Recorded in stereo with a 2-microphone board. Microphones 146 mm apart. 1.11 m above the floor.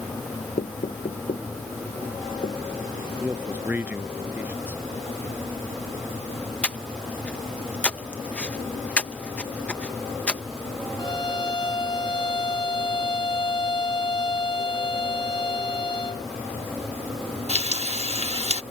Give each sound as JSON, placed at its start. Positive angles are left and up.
{"t": 0.6, "sound": "knocking", "side_deg": 65}
{"t": 3.2, "sound": "a man speaking", "side_deg": -10}
{"t": 6.6, "sound": "breathing", "side_deg": 10}
{"t": 11.0, "sound": "a violin", "side_deg": 30}
{"t": 17.5, "sound": "frying", "side_deg": -45}